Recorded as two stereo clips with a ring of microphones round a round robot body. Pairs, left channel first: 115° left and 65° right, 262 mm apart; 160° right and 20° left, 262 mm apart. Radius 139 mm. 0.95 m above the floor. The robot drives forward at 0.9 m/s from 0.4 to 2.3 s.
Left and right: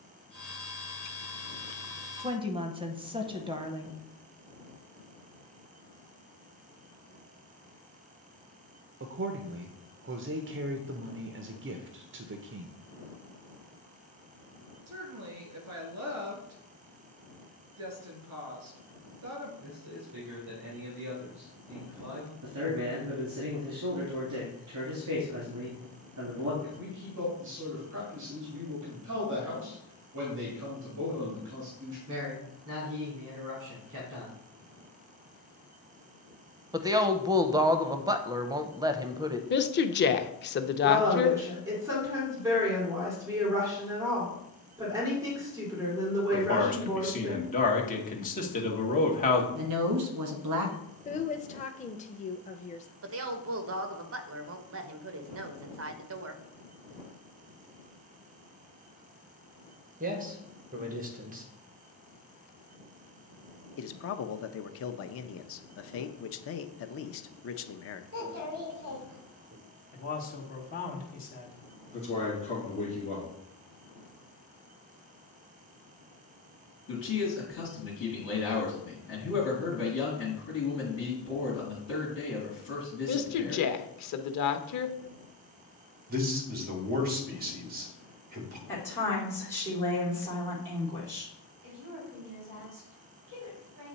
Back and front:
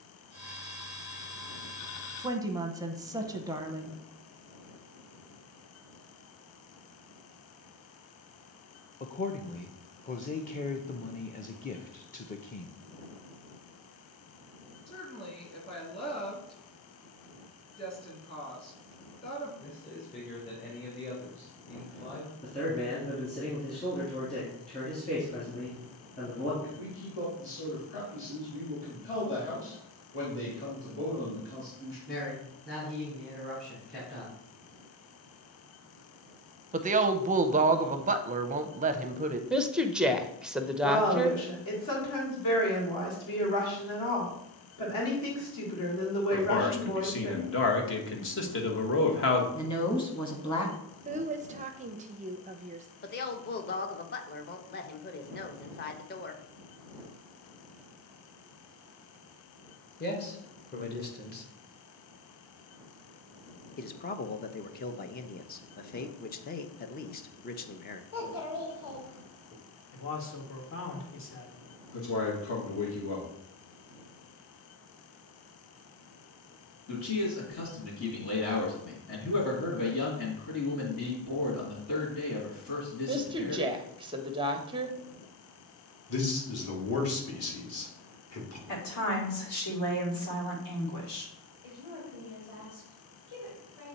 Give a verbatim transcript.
Twenty months and such a darling. Accordingly, Jose carried the money as a gift to the king. Certainly, if I left... Destin paused. Thought of... This is bigger than any of the others, being five... The third man, who had been sitting with his shoulder towards it, turned his face presently, and the book... If we keep up this sort of practices, we will compel the House, when they come to vote on the Constitution... Baron, not heeding the interruption, kept on. But the old bulldog of a butler won't let him put it. Mister Jack, said the doctor. Well, it's sometimes very unwise to be a Russian at all. But anything stupider than the way the Russian could be seen in the dark. It consisted of a row of houses. The nose was black. Who is talking to you of yours? But the old bulldog of a butler won't let him put his nose inside the door. Yes, from a distance. It is probable that they were killed by Indians, a fate which they, at least, richly merit. It was so profound, he said. That's why I've come to wake you up. Lucia is accustomed to keeping late hours with me, and who ever heard of a young and pretty woman being bored on the third day of her first visit? Mister Jack, said the doctor. This is the worst species. At times, she lay in silent anguish.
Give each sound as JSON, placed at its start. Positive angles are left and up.
{"t": 2.2, "sound": "a woman speaking", "azimuth_deg": -25, "distance_m": 0.8}
{"t": 9.0, "sound": "a man speaking", "azimuth_deg": -100, "distance_m": 0.5}
{"t": 14.9, "sound": "a woman speaking", "azimuth_deg": -90, "distance_m": 2.0}
{"t": 19.6, "sound": "a man speaking", "azimuth_deg": -90, "distance_m": 3.5}
{"t": 22.4, "sound": "a man speaking", "azimuth_deg": -90, "distance_m": 2.0}
{"t": 26.6, "sound": "a man speaking", "azimuth_deg": -110, "distance_m": 2.0}
{"t": 32.1, "sound": "a man speaking", "azimuth_deg": -100, "distance_m": 3.0}
{"t": 36.7, "sound": "a woman speaking", "azimuth_deg": -5, "distance_m": 0.5}
{"t": 39.5, "sound": "a woman speaking", "azimuth_deg": 110, "distance_m": 0.6}
{"t": 40.8, "sound": "a woman speaking", "azimuth_deg": -145, "distance_m": 2.5}
{"t": 46.3, "sound": "a man speaking", "azimuth_deg": 170, "distance_m": 1.3}
{"t": 49.5, "sound": "a woman speaking", "azimuth_deg": -85, "distance_m": 1.4}
{"t": 51.0, "sound": "a woman speaking", "azimuth_deg": 70, "distance_m": 0.5}
{"t": 53.0, "sound": "a woman speaking", "azimuth_deg": -105, "distance_m": 0.8}
{"t": 60.0, "sound": "a man speaking", "azimuth_deg": -115, "distance_m": 1.2}
{"t": 63.8, "sound": "a man speaking", "azimuth_deg": 150, "distance_m": 0.6}
{"t": 68.1, "sound": "a child speaking", "azimuth_deg": -120, "distance_m": 2.5}
{"t": 69.9, "sound": "a man speaking", "azimuth_deg": 170, "distance_m": 1.6}
{"t": 71.9, "sound": "a man speaking", "azimuth_deg": 175, "distance_m": 1.5}
{"t": 76.9, "sound": "a man speaking", "azimuth_deg": 145, "distance_m": 2.0}
{"t": 83.1, "sound": "a woman speaking", "azimuth_deg": 95, "distance_m": 0.8}
{"t": 86.1, "sound": "a man speaking", "azimuth_deg": -125, "distance_m": 1.8}
{"t": 88.7, "sound": "a woman speaking", "azimuth_deg": -165, "distance_m": 2.0}
{"t": 91.6, "sound": "a woman speaking", "azimuth_deg": -110, "distance_m": 3.5}